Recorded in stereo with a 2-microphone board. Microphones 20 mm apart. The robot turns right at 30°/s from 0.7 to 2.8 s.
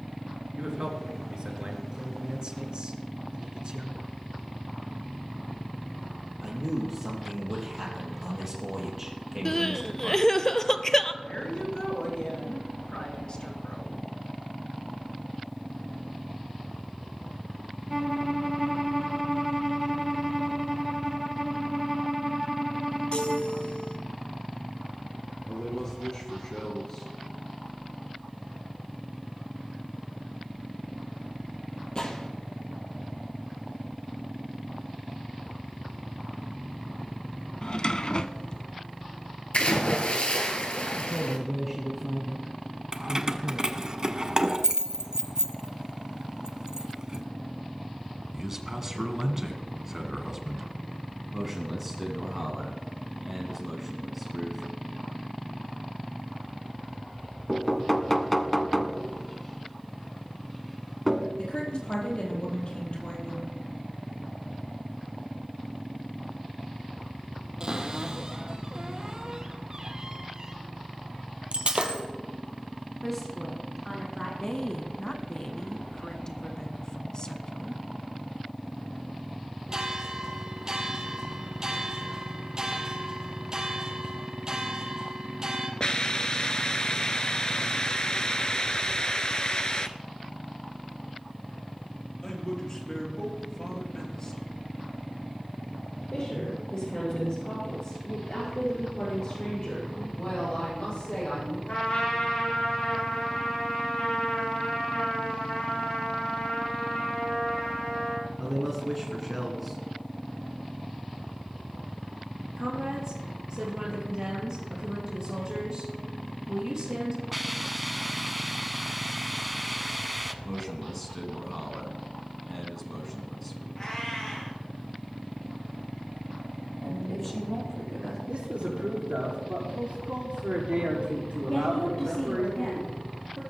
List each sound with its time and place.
0.6 s a man speaking: 35° right (ahead or behind), 3 m; by 1.8 s 60° right (ahead or behind), 3 m
1.9 s a man speaking: 40° right (ahead or behind), 1.8 m; by 4.1 s 50° right (ahead or behind), 1.8 m
6.4 s a man speaking: 20° right (ahead or behind), 4.5 m
9.4 s crying: 25° left (ahead or behind), 0.6 m
11.2 s a woman speaking: 50° left (ahead or behind), 3 m
17.9 s a violin: 5° right (ahead or behind), 0.6 m
23.1 s a chime: 70° left (ahead or behind), 1.3 m
25.5 s a man speaking: 30° left (ahead or behind), 2.5 m
31.9 s a gunshot: 35° left (ahead or behind), 1.6 m
37.6 s a drawer: 45° left (ahead or behind), 0.6 m
39.5 s a splash: 70° left (ahead or behind), 1.6 m
40.9 s a man speaking: 10° right (ahead or behind), 1.5 m
42.9 s keys jangling: 40° right (ahead or behind), 0.8 m
48.3 s a man speaking: 20° right (ahead or behind), 1.8 m
51.3 s a man speaking: 10° right (ahead or behind), 1.2 m
57.5 s knocking: 5° left (ahead or behind), 0.9 m
61.4 s a woman speaking: 55° left (ahead or behind), 5 m
67.6 s a cupboard door: 35° right (ahead or behind), 1.7 m
71.5 s breaking glass: 70° right (ahead or behind), 2 m
73.0 s a woman speaking: 10° left (ahead or behind), 1.8 m
74.4 s a woman speaking: 35° left (ahead or behind), 1.1 m
79.7 s a bell: 40° right (ahead or behind), 1.9 m
85.8 s a hiss: 45° left (ahead or behind), 0.8 m
92.2 s a man speaking: 30° left (ahead or behind), 4 m
96.1 s a woman speaking: 50° left (ahead or behind), 7 m
100.2 s a woman speaking: 55° left (ahead or behind), 7.5 m
101.7 s a trumpet: 80° left, 7 m
108.4 s a man speaking: 5° right (ahead or behind), 1.8 m
112.6 s a woman speaking: 40° right (ahead or behind), 3.5 m
117.3 s a hiss: centre (ahead or behind), 0.9 m
120.4 s a man speaking: 5° left (ahead or behind), 2 m
123.8 s a cat meowing: 35° left (ahead or behind), 7 m
126.8 s a woman speaking: 15° left (ahead or behind), 5 m
128.3 s a man speaking: 75° right (ahead or behind), 5.5 m
131.5 s a woman speaking: 35° left (ahead or behind), 4 m